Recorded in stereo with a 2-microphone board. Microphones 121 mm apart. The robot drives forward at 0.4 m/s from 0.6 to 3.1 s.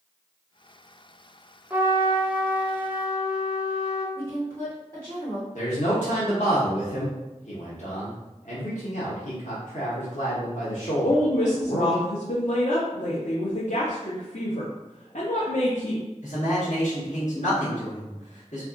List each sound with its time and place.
1.7 s a trumpet: 15° right (ahead or behind), 0.7 m
4.2 s a woman speaking: 15° left (ahead or behind), 1.7 m
5.5 s a man speaking: 70° left (ahead or behind), 0.9 m
11.0 s a woman speaking: 80° left, 0.7 m
16.2 s a man speaking: 75° left (ahead or behind), 1.3 m